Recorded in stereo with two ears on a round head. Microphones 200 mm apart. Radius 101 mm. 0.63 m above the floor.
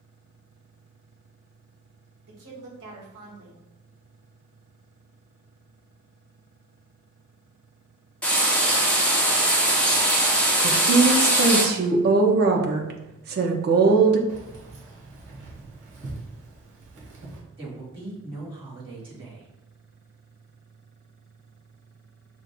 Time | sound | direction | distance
2.3 | a woman speaking | 70° right (ahead or behind) | 1.7 m
8.2 | frying | 5° left (ahead or behind) | 1.1 m
10.6 | a woman speaking | 45° right (ahead or behind) | 0.7 m
14.3 | keys jangling | 55° right (ahead or behind) | 1.6 m
17.6 | a woman speaking | 25° right (ahead or behind) | 1.6 m